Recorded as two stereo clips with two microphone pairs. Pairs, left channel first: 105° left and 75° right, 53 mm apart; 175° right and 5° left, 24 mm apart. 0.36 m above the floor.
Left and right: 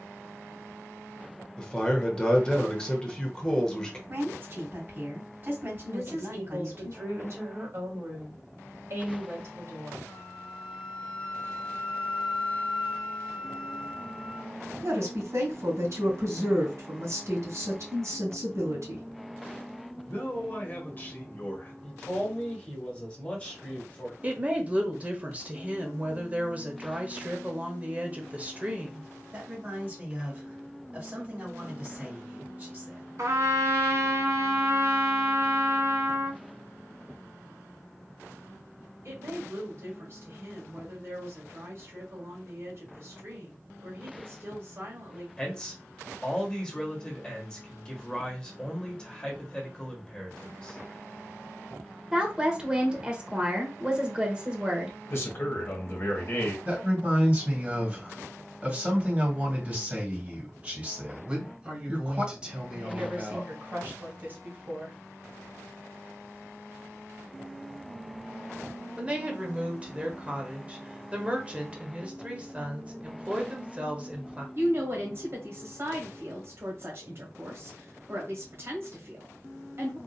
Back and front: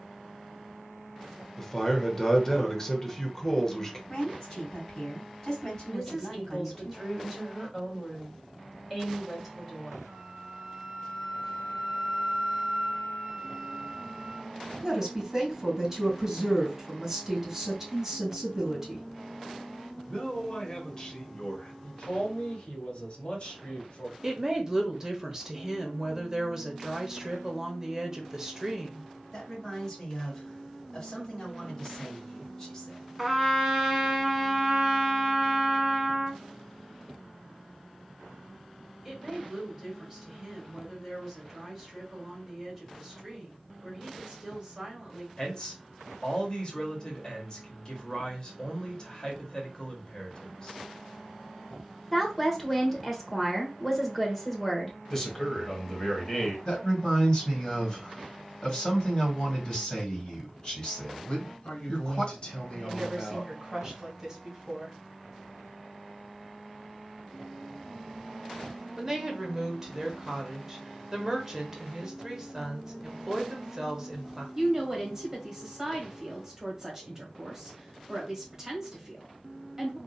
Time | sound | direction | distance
1.6 | a man speaking | 160° left | 0.8 m
4.1 | a woman speaking | 115° right | 3 m
5.9 | a woman speaking | 90° right | 2.5 m
10.1 | a flute | 50° left | 1.2 m
14.8 | a woman speaking | 75° right | 2.5 m
20.0 | a man speaking | 140° left | 1.1 m
21.8 | a man speaking | 170° left | 1.3 m
24.2 | a woman speaking | 50° right | 0.9 m
29.3 | a man speaking | 110° right | 2 m
33.2 | a trumpet | 80° right | 0.9 m
39.0 | a woman speaking | 90° right | 2.5 m
45.4 | a man speaking | 170° left | 1.3 m
52.1 | a woman speaking | 110° right | 1.0 m
55.1 | a man speaking | 120° left | 1.2 m
56.6 | a man speaking | 130° right | 2.5 m
61.2 | a man speaking | 140° right | 1.5 m
62.7 | a woman speaking | 55° right | 1.8 m
69.0 | a woman speaking | 50° right | 1.1 m
74.5 | a woman speaking | 65° right | 1.3 m